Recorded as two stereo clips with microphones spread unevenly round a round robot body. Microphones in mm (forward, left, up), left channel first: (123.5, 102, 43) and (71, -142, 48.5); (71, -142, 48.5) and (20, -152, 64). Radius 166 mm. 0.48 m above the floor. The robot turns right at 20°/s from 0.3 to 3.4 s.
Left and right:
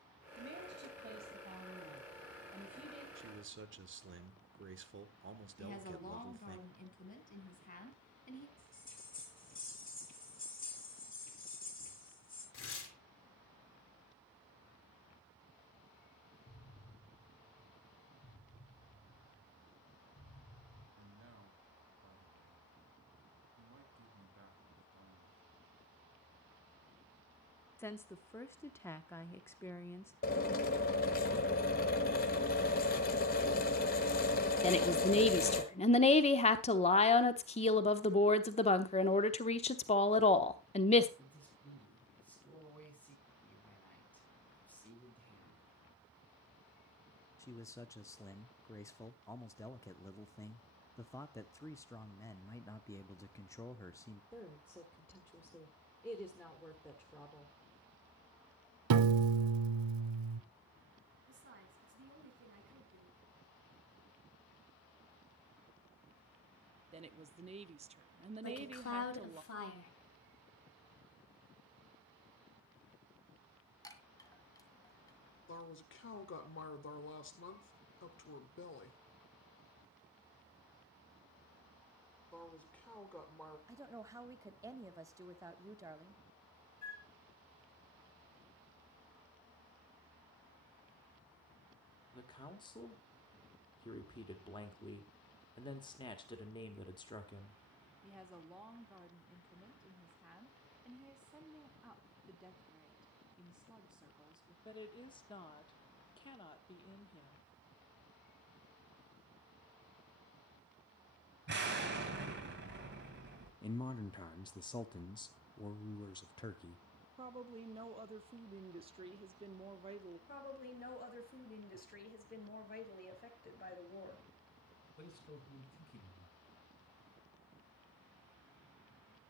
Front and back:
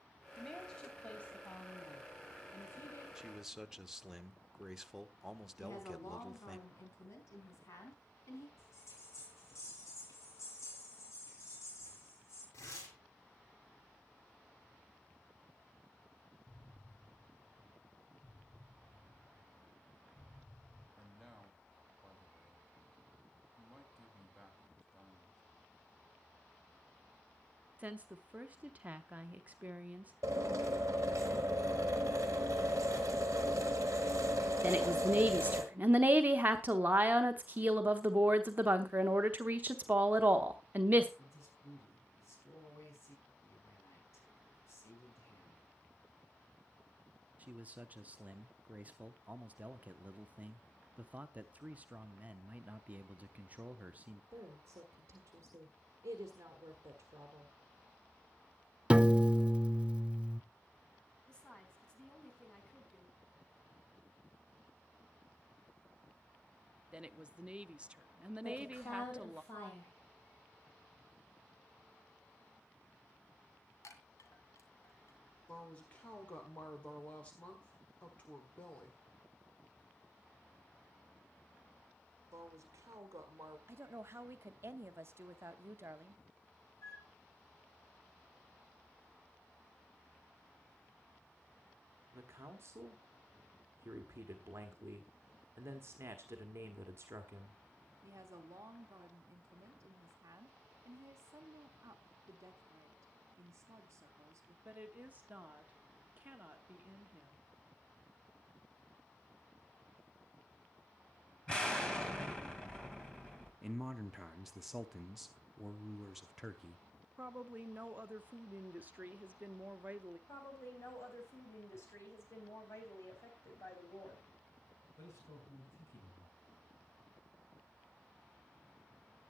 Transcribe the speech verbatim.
The marriage took place the following night, and a few days... She was such a slim, graceful, almost delicate little thing. He has a long implement in his hand, and he... And now, by the way, you might give me back the diamond. Since the first attack I experienced... Then it was the Navy's turn, and the Navy had to lie on its keel above the boards of the bunker in order to reach its ball at all, and miss... This woman stole away secretly by night, proceeded to him. She was such a slim, graceful, almost delicate little thing. The thought that three strong men might not be able to control her seemed... Bird said contemptuously, "It is not worth the trouble." Besides, it's the only thing I could do. Then it was the Navy's turn, and the like Navy had to lie. Fire. There was a cow got mired there last month, up to her belly. There was a cow got mired. I don't know how we could any of us do without you, darling. The council? He repeated blankly, and then snatched at a name that had struck him. He has a long garden implement in his hand, and he has somewhere up the death rate in slug circles. But it is not, cannot be in him. In modern times, the sultans, or rulers of Turkey, probably no other food industry has been more vitally probably no other food industry has been more vitally affected by the war. What is Fahud thinking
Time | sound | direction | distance
0.4 | a woman speaking | 65° right | 2.5 m
3.1 | a man speaking | 80° right | 1.4 m
5.6 | a woman speaking | 20° left | 4 m
8.6 | a bell | 25° left | 9.5 m
12.5 | tearing paper | 45° left | 5 m
16.5 | an explosion | 30° left | 5.5 m
21.0 | a man speaking | 70° right | 3.5 m
27.8 | a woman speaking | 135° left | 1.0 m
30.2 | a drill | 135° left | 1.0 m
34.6 | a woman speaking | 125° left | 1.0 m
41.2 | a man speaking | 5° right | 5.5 m
47.4 | a man speaking | 130° left | 0.7 m
54.3 | a woman speaking | 155° left | 1.5 m
58.9 | a piano | 100° right | 0.5 m
61.3 | a woman speaking | 60° right | 5 m
66.9 | a woman speaking | 85° right | 0.7 m
68.4 | a woman speaking | 60° left | 3.5 m
73.8 | a chime | straight ahead | 2.5 m
75.5 | a woman speaking | 55° left | 1.7 m
82.3 | a woman speaking | 160° left | 1.4 m
83.7 | a woman speaking | 170° right | 0.9 m
86.8 | a flute | 65° left | 4 m
92.1 | a man speaking | 145° left | 1.4 m
98.0 | a woman speaking | 170° left | 1.1 m
104.7 | a woman speaking | 130° left | 1.3 m
111.5 | an explosion | 60° right | 3.5 m
113.6 | a man speaking | 55° left | 0.8 m
117.2 | a woman speaking | 115° right | 1.0 m
120.3 | a woman speaking | 25° left | 4 m
125.0 | a man speaking | 30° left | 6.5 m